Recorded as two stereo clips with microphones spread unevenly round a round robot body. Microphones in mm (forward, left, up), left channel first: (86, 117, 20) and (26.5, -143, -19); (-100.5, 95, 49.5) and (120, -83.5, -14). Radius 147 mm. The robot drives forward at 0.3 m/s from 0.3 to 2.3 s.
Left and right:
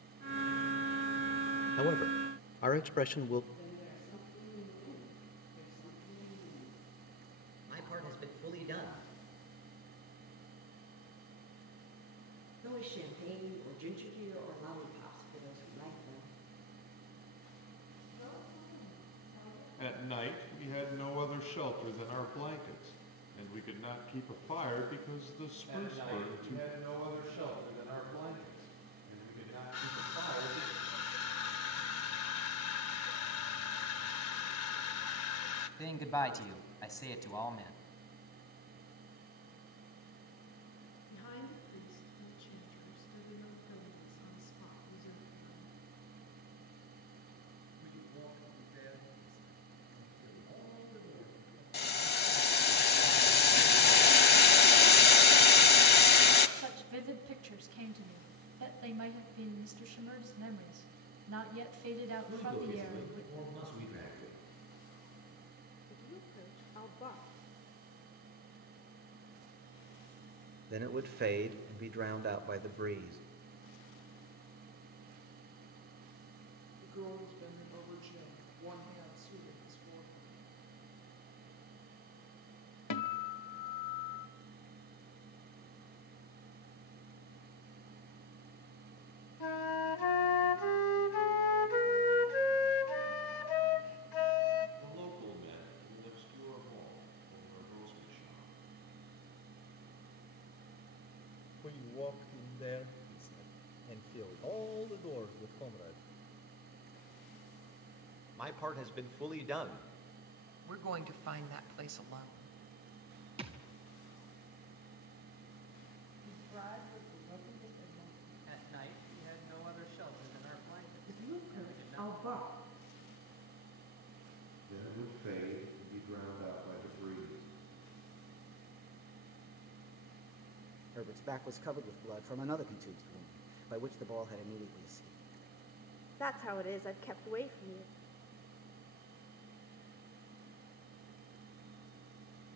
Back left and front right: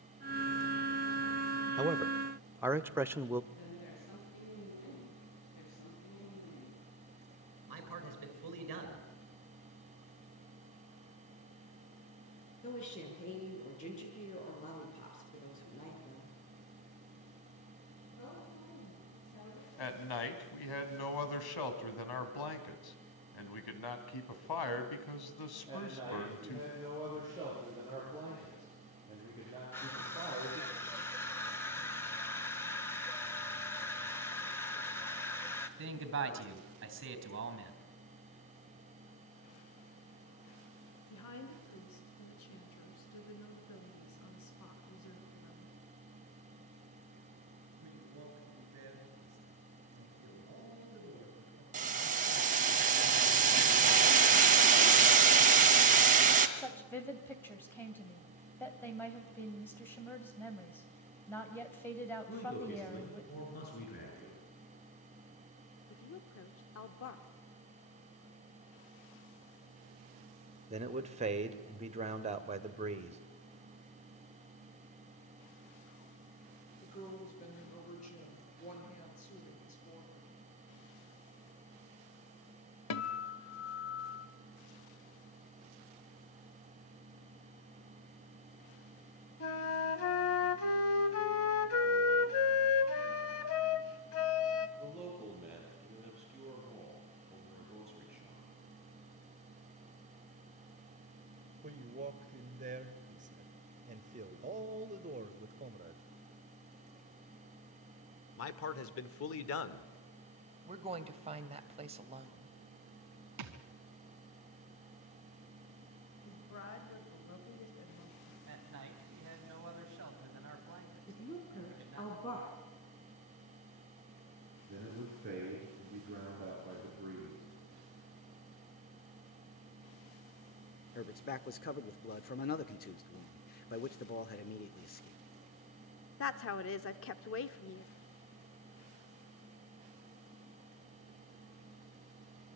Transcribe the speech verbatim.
However, our expression will My part has been fully done. Go with champagne or ginger beer or lollipops for those who like them. At night, we had no other shelter than our blankets, and we could not keep a fire because the spruce burned too. We had no other shelter than our blankets, and we could not keep a fire because... Bidding goodbye to you, I say it to all men. Behind the priest and the chanters stood the young pilgrims on the spot reserved for them. We walked with their hands until all the doors were closed. Such vivid pictures came to me that they might have been Mister Shimerda's memories, not yet faded out from the air. With... Or must we drag you? If you approach, I'll bark. Then it would fade and be drowned out by the breeze. The girl was bending over Jim, one hand soothing his forehead. The local met in an obscure hall over a grocery shop. When you walked in there, he said, and filled all the doors with comrades. My part has been fully done. We're going to find that place alone. His bride was the loveliest and most... At night, we had no other shelter than our blankets. If you approach, I'll bark. Then it would fade and be drowned out by the breeze. Herbert's back was covered with blood from another contused wound, by which the ball had immediately escaped. That's how it is I've kept away from you.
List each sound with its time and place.
1.8 s a man speaking: 20° left, 1.0 m
3.5 s a woman speaking: 140° left, 8 m
7.7 s a man speaking: 55° right, 4 m
12.6 s a woman speaking: 150° right, 7.5 m
18.2 s a woman speaking: 115° left, 9 m
19.8 s a man speaking: 150° left, 3.5 m
25.7 s a man speaking: 115° right, 9.5 m
29.7 s crushing: 50° left, 1.3 m
35.8 s a man speaking: 5° right, 3 m
41.1 s a woman speaking: 110° left, 6 m
47.8 s a man speaking: 70° right, 7 m
51.7 s boiling: 20° left, 1.7 m
56.6 s a woman speaking: 130° right, 3 m
62.3 s a man speaking: 160° right, 7 m
65.9 s a woman speaking: 135° left, 1.4 m
70.7 s a man speaking: 80° right, 1.8 m
76.8 s a woman speaking: 155° right, 7 m
82.9 s a guitar: 105° left, 1.2 m
89.4 s a flute: 95° left, 1.5 m
94.8 s a man speaking: 125° right, 8 m
101.6 s a man speaking: 5° left, 1.7 m
108.4 s a man speaking: straight behind, 1.4 m
110.7 s a woman speaking: 100° right, 1.6 m
113.4 s a thud: 35° right, 2 m
116.2 s a woman speaking: 175° right, 2.5 m
118.5 s a man speaking: 70° right, 2.5 m
121.1 s a woman speaking: 140° right, 4.5 m
124.7 s a man speaking: 95° right, 7.5 m
130.9 s a man speaking: 160° right, 0.9 m
136.2 s a woman speaking: 165° left, 0.9 m